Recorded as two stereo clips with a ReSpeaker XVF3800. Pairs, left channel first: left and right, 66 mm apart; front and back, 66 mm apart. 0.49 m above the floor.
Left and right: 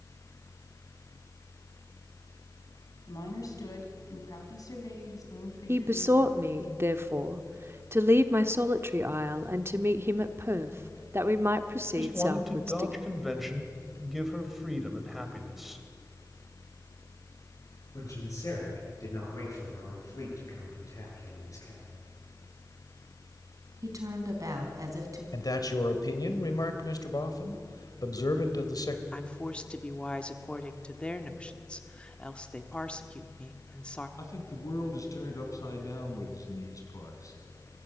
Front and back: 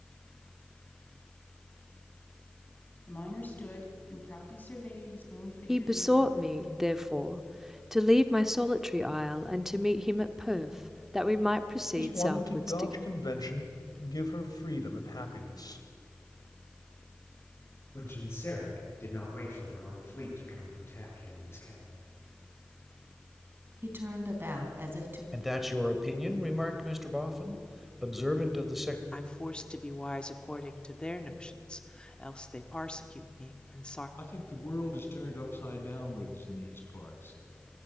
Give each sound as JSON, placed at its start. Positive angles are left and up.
{"t": 3.1, "sound": "a woman speaking", "azimuth_deg": 60, "distance_m": 4.0}
{"t": 5.7, "sound": "a woman speaking", "azimuth_deg": -100, "distance_m": 0.9}
{"t": 12.0, "sound": "a man speaking", "azimuth_deg": 0, "distance_m": 2.5}
{"t": 17.9, "sound": "a man speaking", "azimuth_deg": 55, "distance_m": 9.5}
{"t": 23.8, "sound": "a woman speaking", "azimuth_deg": -125, "distance_m": 3.5}
{"t": 25.3, "sound": "a man speaking", "azimuth_deg": 95, "distance_m": 2.0}
{"t": 29.1, "sound": "a woman speaking", "azimuth_deg": 50, "distance_m": 1.2}
{"t": 34.2, "sound": "a man speaking", "azimuth_deg": 55, "distance_m": 4.0}